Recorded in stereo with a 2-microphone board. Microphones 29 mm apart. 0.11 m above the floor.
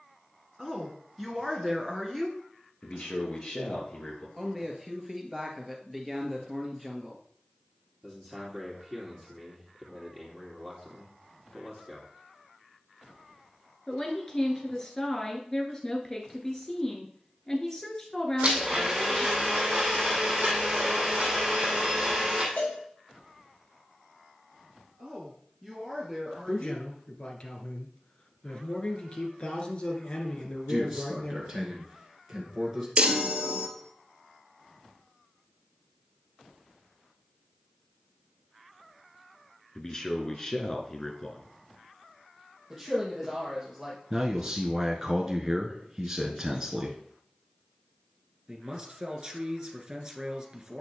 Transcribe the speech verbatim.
Oh, you are there, are you? To be sure we shall, he replied. Only a few feet back of it began the thorny jungle. Doesn't sound very appealing to me, admitted Amory reluctantly. But let's go. But when he came to the sty, there was no pig to be seen, and he searched all round. Oh, you are there, are True, you? General, replied Calhoun. But if Morgan can keep thousands of the enemy in the rear guarding their... D'Artagnan, can Porthos... To be sure we shall, he replied. The trilling of his R's was like... Now you'll see why I called you here, he said tensely. They must fell trees for fence rails before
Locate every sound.
0.6 s a woman speaking: centre (ahead or behind), 1.5 m
2.8 s a man speaking: 45° left (ahead or behind), 2.5 m
4.4 s a man speaking: 5° right (ahead or behind), 1.8 m
8.0 s a man speaking: centre (ahead or behind), 2.5 m
13.9 s a woman speaking: 20° left (ahead or behind), 1.5 m
18.4 s a blender: 40° right (ahead or behind), 2.5 m
22.6 s a cowbell: 55° left (ahead or behind), 2.5 m
25.0 s a woman speaking: centre (ahead or behind), 1.6 m
26.5 s a man speaking: 40° left (ahead or behind), 1.3 m
30.4 s a man speaking: 15° right (ahead or behind), 1.9 m
33.0 s a chime: 45° right (ahead or behind), 1.2 m
39.8 s a man speaking: 20° left (ahead or behind), 1.1 m
42.7 s a man speaking: 10° right (ahead or behind), 3.5 m
44.1 s a man speaking: 15° right (ahead or behind), 1.1 m
48.5 s a man speaking: 30° right (ahead or behind), 1.4 m